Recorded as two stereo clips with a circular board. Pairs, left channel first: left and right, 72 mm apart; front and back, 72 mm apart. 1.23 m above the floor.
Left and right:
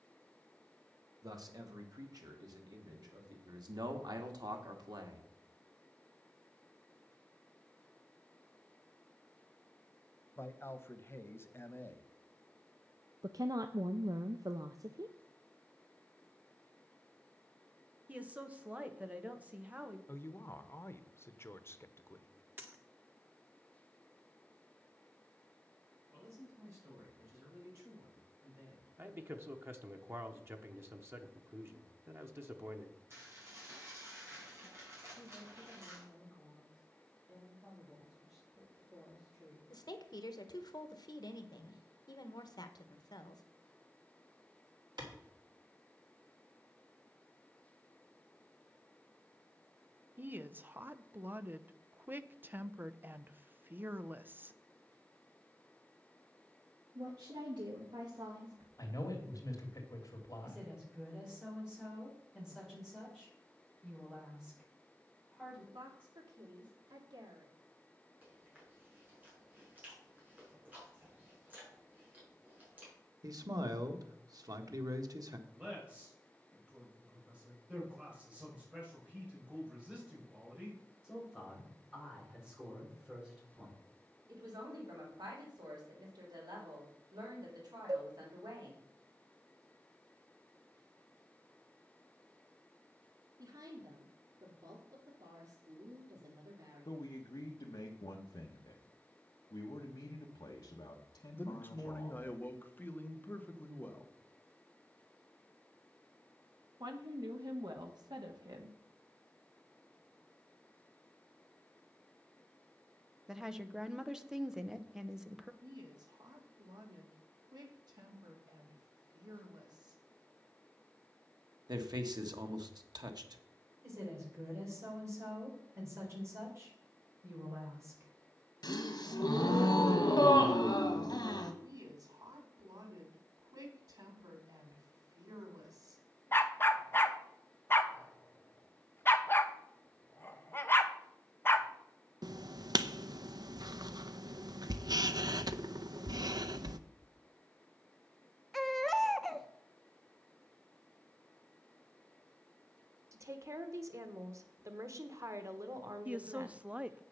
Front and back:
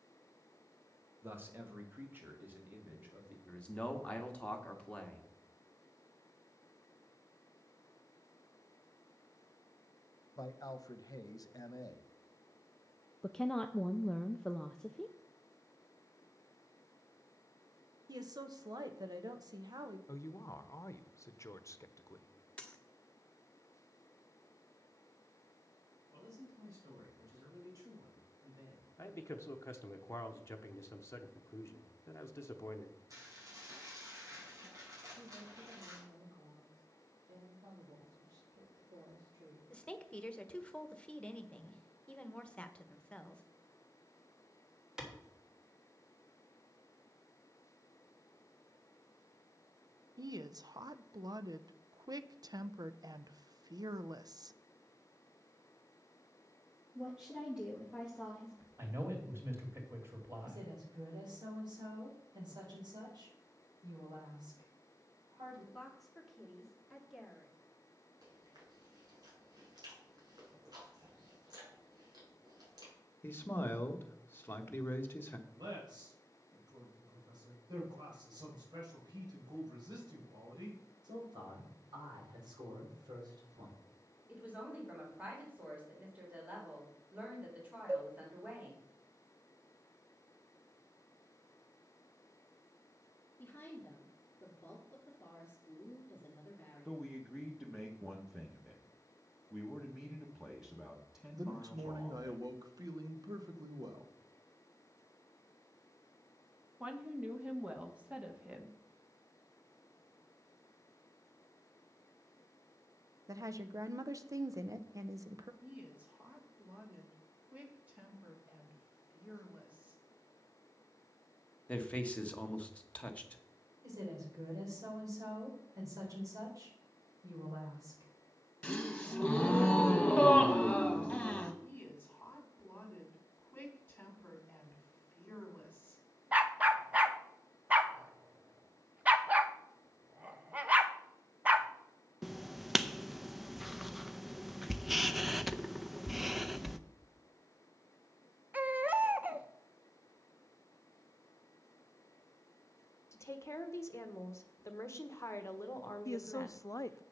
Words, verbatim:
Thus every creature is an image of the... There is no idle talk or play. By Alfred Hayes, M A But cannot one learn philosophy? He is so slight that I don't see how he... Oh, you are, are you? Said George skeptically. Well, listen to my story, which is a really true one. And then... I had become so accustomed to Quarles jumping to some sudden conclusion that I was disappointed. The snake feeders are too full to feed anything, even more sap to themselves. He is hot-blooded, quick-tempered, and fearless. What should I do if I saw his... I know it was Mister Pickwick's reply. Is it as good as so-and-so and such-and-such? You will ask. Hardly. Box for keys at Garrett. He smiled, slightly raised his hand. Let's, retorted the professor. Their class has some special heat and cold resisting quality. So far, I had scored the first point. It was only from a private source that Mister De Level learned that the trial was underway. Behind them, the bulk of the forest loomed as another barrier. So we agreed to make one thing then. We were to meet in a place about ten miles long. The next morning I awoke feeling perfectly well. One who knew him well said of him, that has your grandmother's things in it and is imperfect. He is hot-blooded, quick-tempered, and fearless. Their faces almost touched. Is it as good as so-and-so and such-and-such? You will ask. Oh. He is hot-blooded, quick-tempered, and fearless. To take care of these animals, the merchant hired a little army of men. He is so slight.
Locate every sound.
1.2 s a man speaking: 120° right, 1.7 m; by 3.4 s 115° right, 3 m
3.5 s a man speaking: 75° right, 1.8 m
10.4 s a man speaking: 30° left, 0.9 m
13.2 s a woman speaking: 80° right, 0.5 m
18.1 s a woman speaking: 160° right, 1.2 m
20.1 s a woman speaking: 40° left, 0.8 m
22.6 s a dropped coin: 60° right, 1.4 m
26.1 s a man speaking: 140° right, 7 m
29.0 s a man speaking: 45° right, 1.0 m
33.1 s dishes clattering: 145° right, 5 m
35.2 s a woman speaking: straight behind, 2.5 m
39.7 s a woman speaking: 75° left, 1.2 m
45.0 s a clap: 100° right, 3 m
50.2 s a woman speaking: 155° right, 0.6 m
57.0 s a woman speaking: 105° right, 2.5 m
58.8 s a man speaking: 125° left, 2.5 m
60.4 s a woman speaking: 175° right, 6 m
65.7 s a woman speaking: 90° right, 3 m
68.2 s chewing: 160° right, 5 m
73.2 s a man speaking: 60° right, 1.3 m
75.5 s a man speaking: 165° right, 5.5 m
81.0 s a man speaking: 170° right, 5.5 m
84.3 s a woman speaking: 110° right, 4 m
87.9 s a cowbell: 125° right, 3.5 m
93.4 s a woman speaking: 55° right, 2.5 m
96.8 s a man speaking: 95° left, 1.1 m
101.3 s a man speaking: 150° left, 1.4 m
106.8 s a woman speaking: 105° right, 1.7 m
113.3 s a woman speaking: 170° right, 0.8 m
115.6 s a woman speaking: 110° right, 2.5 m
121.7 s a man speaking: 70° right, 1.3 m
123.8 s a woman speaking: 140° right, 4 m
128.6 s a gasp: 75° left, 1.6 m
131.6 s a woman speaking: 70° right, 3.5 m
136.3 s a dog barking: 120° left, 0.8 m
142.2 s writing: 95° right, 0.6 m
148.5 s a baby crying: 170° left, 0.6 m
153.1 s a woman speaking: 50° right, 1.1 m
156.1 s a woman speaking: 25° right, 0.5 m